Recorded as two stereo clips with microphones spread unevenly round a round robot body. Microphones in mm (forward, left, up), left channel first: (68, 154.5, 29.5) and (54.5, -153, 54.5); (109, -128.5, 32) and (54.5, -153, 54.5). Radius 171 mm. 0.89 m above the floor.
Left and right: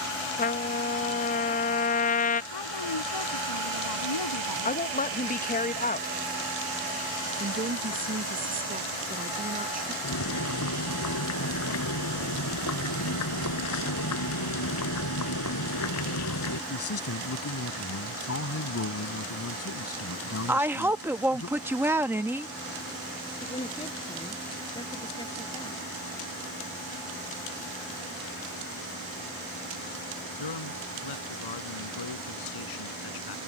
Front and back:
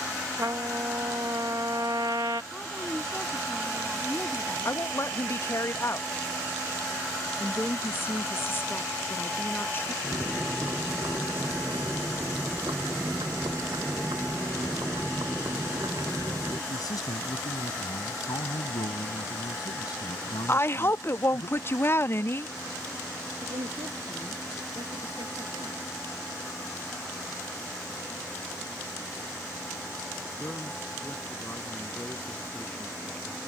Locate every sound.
0.4 s a trumpet: 145° left
2.5 s a woman speaking: 115° left
4.7 s a woman speaking: 30° left
7.4 s a woman speaking: 30° right
10.0 s boiling: 135° left
16.7 s a man speaking: 45° left
20.5 s a woman speaking: 10° right
23.4 s a woman speaking: 165° left
30.4 s a man speaking: 105° left